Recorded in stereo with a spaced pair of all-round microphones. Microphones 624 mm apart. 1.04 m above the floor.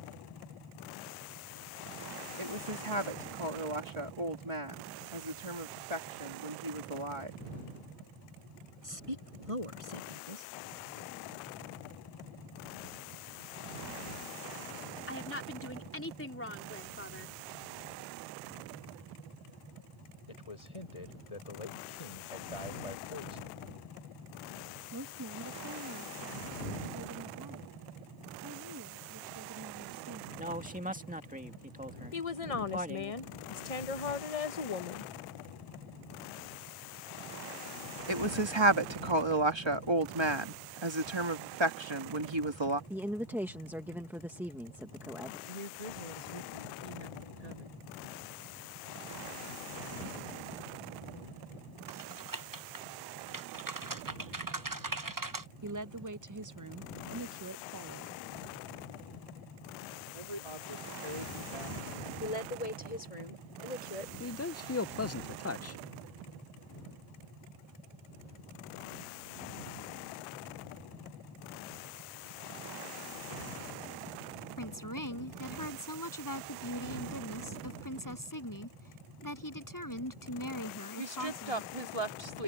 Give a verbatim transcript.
It was his habit to call Elisha "old man," as a term of affection when he was alive. Speak lower, Saint Nicholas. I have not been doing anything wrong, grandfather. It was hinted that the late king had died by poison. Most men are No, she must not grieve, he told her. He was an honest Party. man, as tender-hearted as a woman. It was his habit to call Elisha "old man," as a term of affection when he was alive. The invitations are given for this evening, said the coadjutor. He led the way to his room, and the curate followed. He led the way to his room, and the curate... He does feel pleasant to touch. Prince Ring had heard so much about the beauty and goodness of Princess Signy that he determined to marry her. He stripped up his left sleeve.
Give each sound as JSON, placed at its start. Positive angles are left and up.
{"t": 2.4, "sound": "a woman speaking", "side_deg": -50}
{"t": 8.8, "sound": "a woman speaking", "side_deg": -55}
{"t": 15.1, "sound": "a woman speaking", "side_deg": 20}
{"t": 20.3, "sound": "a man speaking", "side_deg": 60}
{"t": 24.9, "sound": "a woman speaking", "side_deg": -30}
{"t": 30.4, "sound": "a man speaking", "side_deg": -10}
{"t": 32.1, "sound": "a woman speaking", "side_deg": 60}
{"t": 38.1, "sound": "a woman speaking", "side_deg": -40}
{"t": 42.9, "sound": "a woman speaking", "side_deg": -5}
{"t": 45.5, "sound": "a woman speaking", "side_deg": -70}
{"t": 51.9, "sound": "typing on a keyboard", "side_deg": -30}
{"t": 55.6, "sound": "a woman speaking", "side_deg": -30}
{"t": 60.1, "sound": "a man speaking", "side_deg": -60}
{"t": 62.2, "sound": "a woman speaking", "side_deg": 65}
{"t": 64.2, "sound": "a man speaking", "side_deg": 25}
{"t": 74.6, "sound": "a woman speaking", "side_deg": 30}
{"t": 81.0, "sound": "a woman speaking", "side_deg": -60}